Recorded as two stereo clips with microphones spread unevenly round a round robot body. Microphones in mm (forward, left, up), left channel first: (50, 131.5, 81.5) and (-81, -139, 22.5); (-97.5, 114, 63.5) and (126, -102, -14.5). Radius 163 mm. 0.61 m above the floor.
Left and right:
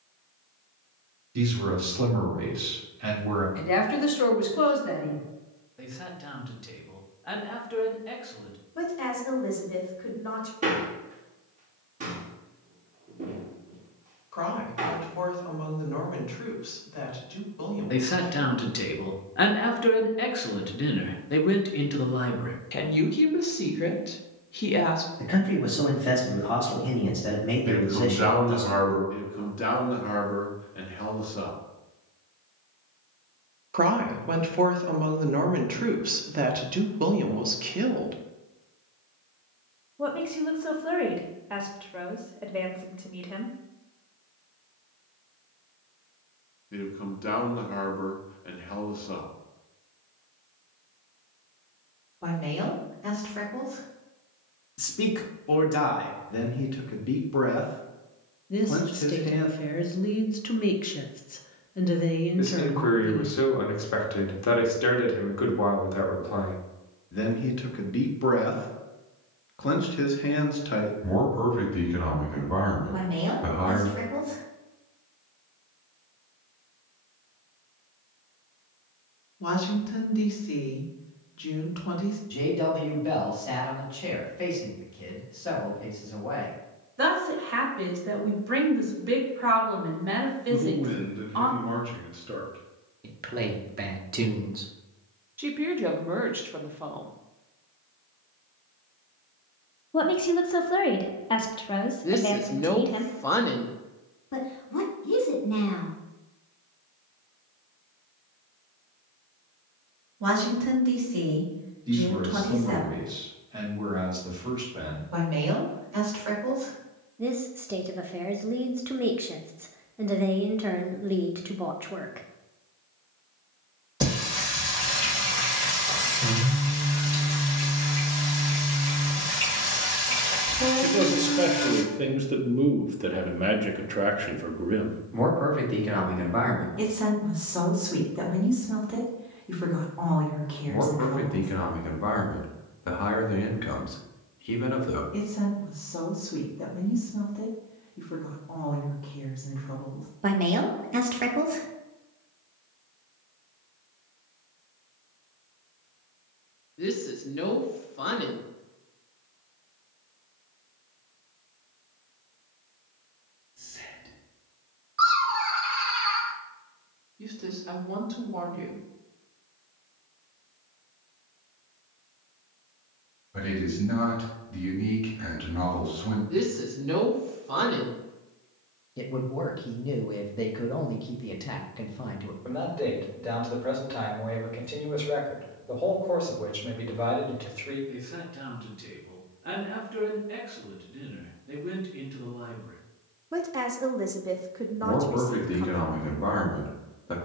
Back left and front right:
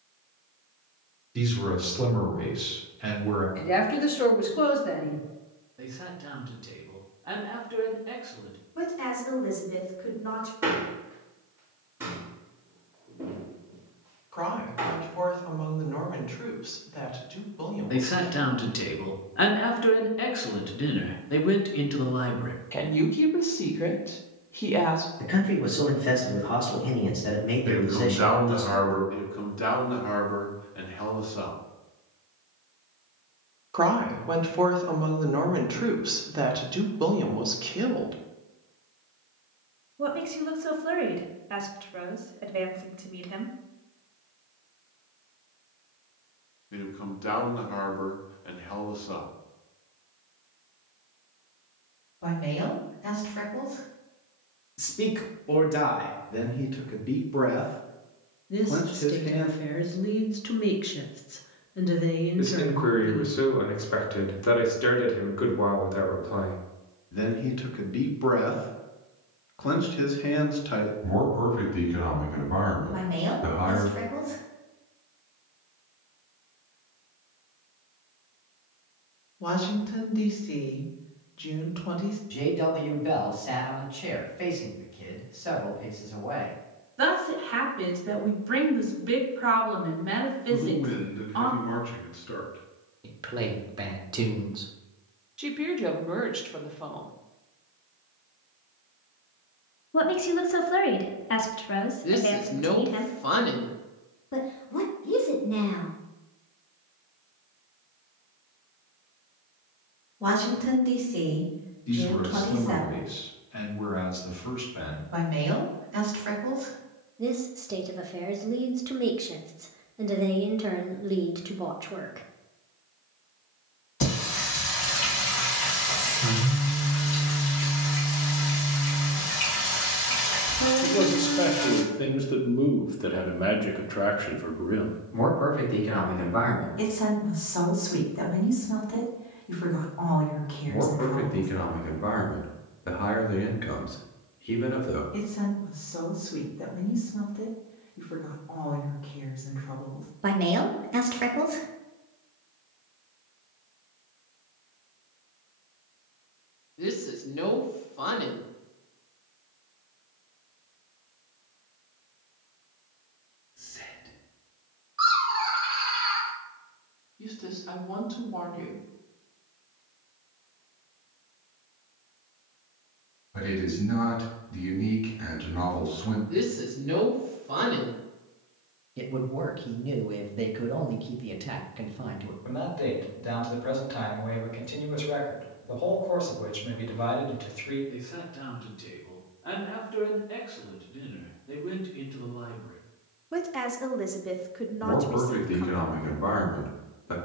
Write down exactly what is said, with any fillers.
These were of slimmer race, and were And after the store was closed that evening, they sat down to table, and after an excellent But as Elizabeth could not cry went forth among the Norman troops that Duke William They sat down to table, and after an excellent dinner, they went into the library. Can you keep a secret? He asked. The country was so infested with hostile Indians that it made their position. They have come down the harbor. They have come down the harbor and held us up. Cry went forth among the Norman troops that Duke William was killed. What makes you look so flurried? Asked Rose, advancing to meet him. They have come down the harbor and held us up. By mail? Asked Freckles. Speak or die. Then he took a deep breath. This state of affairs leads to makeshifts, and they in turn. This inquiry was so unexpected that I stared at him a good while without replying. Then he took a deep breath, clenched his hands tight. More perfect economic environment. By mail? The higher. Asked Freckles. Washington, D C, June twentieth. J W Bell sat on a chair facing the kid several paces away. Thus it happens that we bring this big problem in metaphysics. With a wind and heavy marching at start. It played bad tunes. She appeared to have emerged from the foam. What makes you look so flurried? Asked Rose, this advancing is no to meet him. Funnin'. But what is it now? Washington, D C, These June were of slimmer race, and whereas the first men. By mail? Asked Freckles. This state of affairs leads to makeshifts, and they in turn lead to botch work. It was especially things that moved that had a magic attraction for Grimm. More perfect economic environment. Its scent was so sweet that when you smelt it, you forgot all your cares. More perfect economic environment. The higher the incomes, even of the. Its scent was so sweet that when you smelt it, you forgot all your cares and troubles. By mail? Asked Freckles. This is no funnin'. Said. Eustace, I want to warn you. But it is not the unique and novel swim. This is no funnin'. It would work, he knew, if they could only keep the attack confined to it. From that date down to the present time, we have a continuous record, the whole course of which may be divided into three. They sat down to table, and after an excellent dinner, they went into the library. But as Elizabeth could not More receive perfect economic environment.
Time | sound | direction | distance
1.4 | a man speaking | 125° right | 1.4 m
3.5 | a woman speaking | 70° left | 1.0 m
5.8 | a man speaking | 50° right | 1.2 m
8.8 | a woman speaking | 105° left | 1.5 m
10.6 | a man speaking | 100° right | 1.1 m
14.3 | a woman speaking | 90° left | 1.4 m
17.9 | a man speaking | 105° left | 0.7 m
22.7 | a woman speaking | 30° left | 0.6 m
25.2 | a man speaking | 155° left | 1.6 m
27.6 | a man speaking | 80° right | 2 m
29.1 | a man speaking | 130° left | 0.9 m
33.7 | a woman speaking | 95° right | 0.7 m
40.0 | a woman speaking | 45° right | 0.7 m
46.7 | a man speaking | 130° left | 0.8 m
52.2 | a woman speaking | 160° left | 1.9 m
54.8 | a man speaking | 75° left | 0.6 m
56.3 | a man speaking | 70° left | 0.6 m
58.5 | a woman speaking | 110° left | 0.6 m
62.4 | a man speaking | 95° left | 0.9 m
67.1 | a man speaking | 110° left | 0.8 m
71.0 | a man speaking | 155° left | 2 m
72.9 | a woman speaking | 85° right | 1.2 m
79.4 | a woman speaking | 110° left | 1.1 m
82.3 | a man speaking | 145° left | 2.0 m
87.0 | a woman speaking | 75° right | 1.3 m
90.5 | a man speaking | 175° right | 0.8 m
93.0 | a man speaking | 95° right | 0.8 m
95.4 | a woman speaking | 80° right | 0.6 m
99.9 | a woman speaking | 145° left | 0.6 m
102.0 | a woman speaking | 155° left | 0.6 m
104.3 | a woman speaking | 100° left | 1.1 m
110.2 | a woman speaking | 125° right | 1.9 m
111.9 | a man speaking | straight behind | 1.4 m
115.1 | a woman speaking | 90° right | 2.0 m
117.2 | a woman speaking | 65° right | 0.6 m
124.0 | singing | 170° left | 1.3 m
130.8 | a man speaking | 135° right | 0.7 m
135.1 | a man speaking | 170° left | 1.4 m
136.8 | a woman speaking | 160° left | 1.6 m
140.7 | a man speaking | 70° left | 0.8 m
145.1 | a woman speaking | 130° left | 1.0 m
150.2 | a woman speaking | 75° right | 0.7 m
156.8 | a woman speaking | 115° left | 0.8 m
163.6 | whispering | 175° right | 1.8 m
165.0 | laughter | 95° right | 1.7 m
167.2 | a woman speaking | 165° right | 1.4 m
173.3 | a man speaking | 160° left | 2.0 m
176.3 | a woman speaking | 95° right | 1.6 m
179.0 | a man speaking | 20° right | 0.7 m
182.4 | a man speaking | 155° left | 1.9 m
187.9 | a man speaking | 135° right | 1.1 m
193.3 | a woman speaking | 95° right | 0.5 m
194.8 | a man speaking | 145° left | 1.1 m